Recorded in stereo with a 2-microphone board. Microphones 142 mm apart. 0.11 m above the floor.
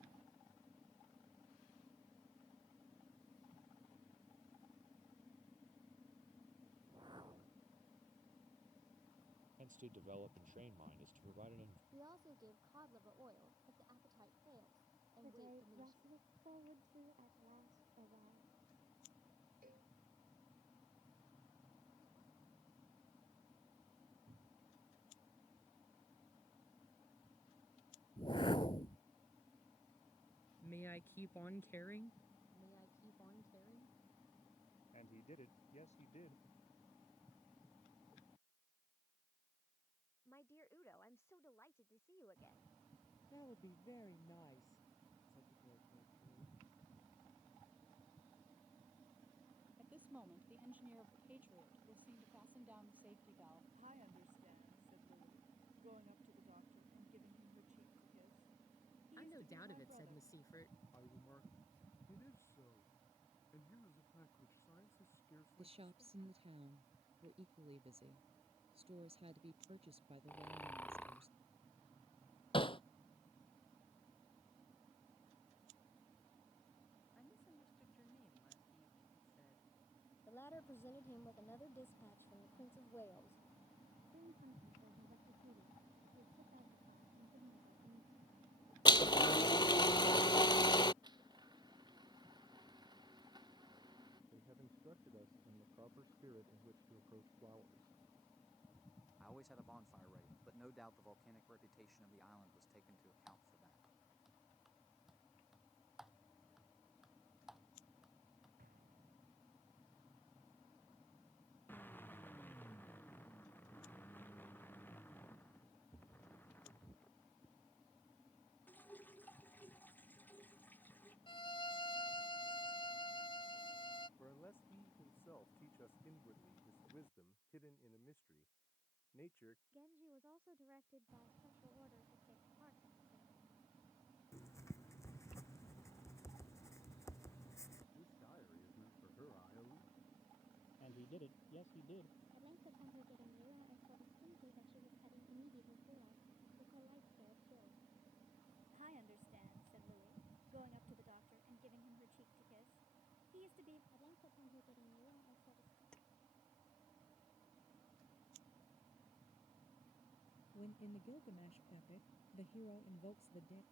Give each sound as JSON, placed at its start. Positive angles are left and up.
{"t": 6.8, "sound": "a whoosh", "side_deg": -30}
{"t": 9.6, "sound": "a man speaking", "side_deg": -65}
{"t": 11.9, "sound": "a woman speaking", "side_deg": -25}
{"t": 15.2, "sound": "a woman speaking", "side_deg": -60}
{"t": 19.6, "sound": "a cowbell", "side_deg": -80}
{"t": 24.3, "sound": "a cupboard door", "side_deg": -75}
{"t": 28.2, "sound": "a whoosh", "side_deg": 40}
{"t": 30.6, "sound": "a woman speaking", "side_deg": 15}
{"t": 32.5, "sound": "a woman speaking", "side_deg": 20}
{"t": 34.9, "sound": "a man speaking", "side_deg": 55}
{"t": 40.2, "sound": "a woman speaking", "side_deg": 15}
{"t": 43.3, "sound": "a woman speaking", "side_deg": 25}
{"t": 49.8, "sound": "a woman speaking", "side_deg": -10}
{"t": 53.8, "sound": "a woman speaking", "side_deg": -60}
{"t": 59.2, "sound": "a man speaking", "side_deg": 25}
{"t": 60.9, "sound": "a man speaking", "side_deg": 20}
{"t": 65.6, "sound": "a woman speaking", "side_deg": -45}
{"t": 70.3, "sound": "snoring", "side_deg": 10}
{"t": 72.5, "sound": "hammering", "side_deg": 40}
{"t": 77.2, "sound": "a woman speaking", "side_deg": 5}
{"t": 80.3, "sound": "a woman speaking", "side_deg": 15}
{"t": 84.1, "sound": "a woman speaking", "side_deg": -80}
{"t": 88.8, "sound": "a blender", "side_deg": 30}
{"t": 91.0, "sound": "a blender", "side_deg": -30}
{"t": 94.3, "sound": "a man speaking", "side_deg": -25}
{"t": 99.2, "sound": "a man speaking", "side_deg": 0}
{"t": 103.3, "sound": "typing on a keyboard", "side_deg": -5}
{"t": 108.6, "sound": "an explosion", "side_deg": -85}
{"t": 111.7, "sound": "a drill", "side_deg": 15}
{"t": 118.7, "sound": "dripping", "side_deg": 10}
{"t": 121.3, "sound": "a violin", "side_deg": 35}
{"t": 124.2, "sound": "a man speaking", "side_deg": 15}
{"t": 129.7, "sound": "a woman speaking", "side_deg": -15}
{"t": 134.3, "sound": "writing", "side_deg": 20}
{"t": 137.9, "sound": "a man speaking", "side_deg": 20}
{"t": 140.8, "sound": "a man speaking", "side_deg": 55}
{"t": 142.3, "sound": "a woman speaking", "side_deg": -40}
{"t": 148.7, "sound": "a woman speaking", "side_deg": -60}
{"t": 153.9, "sound": "a woman speaking", "side_deg": 35}
{"t": 155.9, "sound": "keys jangling", "side_deg": 5}
{"t": 160.5, "sound": "a woman speaking", "side_deg": 50}